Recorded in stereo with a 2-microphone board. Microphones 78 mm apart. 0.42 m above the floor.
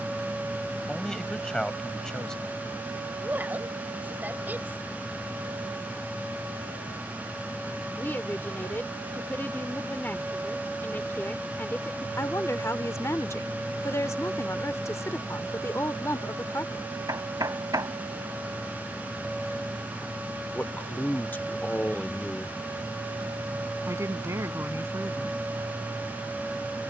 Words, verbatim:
Only a good child can be chosen. Well, she says it's... We originated Cupidity Mupanantible in a chair, and if it... I wonder how he is managing, for there is nothing on earth to sit upon but the old lump of the carpet. What clue to be all in you? I didn't dare go any further.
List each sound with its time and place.
0.9 s a man speaking: 10° left (ahead or behind)
3.2 s a woman speaking: 25° right (ahead or behind)
8.0 s a woman speaking: 25° left (ahead or behind)
12.2 s a woman speaking: 35° left (ahead or behind)
17.1 s knocking: 50° right (ahead or behind)
20.5 s a man speaking: 25° left (ahead or behind)
23.9 s a woman speaking: 40° right (ahead or behind)